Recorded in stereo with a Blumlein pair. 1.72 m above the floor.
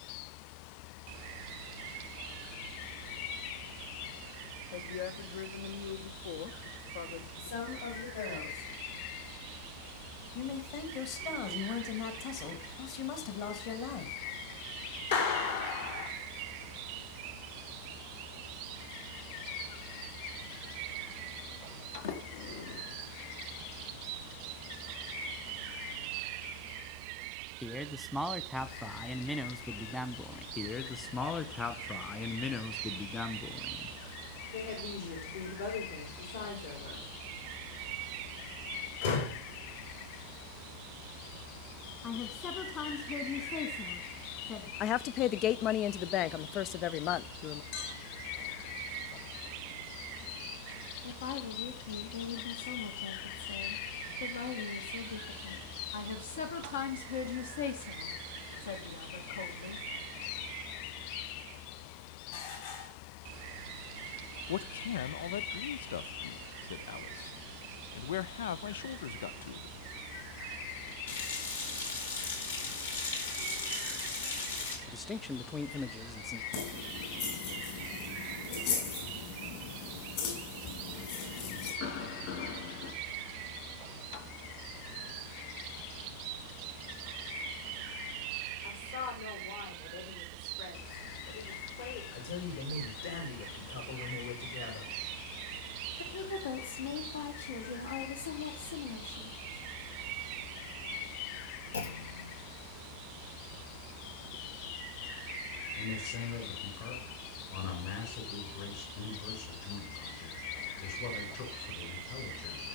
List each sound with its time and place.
4.7 s a woman speaking: 55° left, 1.5 m
7.4 s a woman speaking: 55° left, 9 m
10.3 s a man speaking: 45° left, 3 m
15.1 s a clap: 60° left, 4.5 m
22.0 s a sliding door: 55° left, 2.0 m
27.6 s a man speaking: straight ahead, 1.2 m
30.6 s a man speaking: 20° left, 1.7 m
34.5 s a woman speaking: 65° left, 5 m
39.0 s a door slam: 60° left, 6 m
42.0 s a woman speaking: 25° left, 2 m
44.8 s a woman speaking: 35° left, 0.5 m
47.7 s a clink: 45° left, 5 m
51.0 s a woman speaking: 65° left, 2.0 m
55.9 s a woman speaking: 65° left, 2.5 m
62.3 s dishes clattering: 55° left, 7 m
64.5 s a man speaking: 60° left, 0.5 m
71.1 s a running tap: 65° left, 3 m
74.9 s a man speaking: 15° left, 0.7 m
76.5 s keys jangling: 45° left, 6 m
81.8 s a cough: 45° left, 6 m
88.6 s a woman speaking: 60° left, 6.5 m
92.1 s a man speaking: 65° left, 7 m
96.0 s a woman speaking: 70° left, 3.5 m
101.7 s a clunk: 65° left, 1.8 m
105.8 s a man speaking: 45° left, 6 m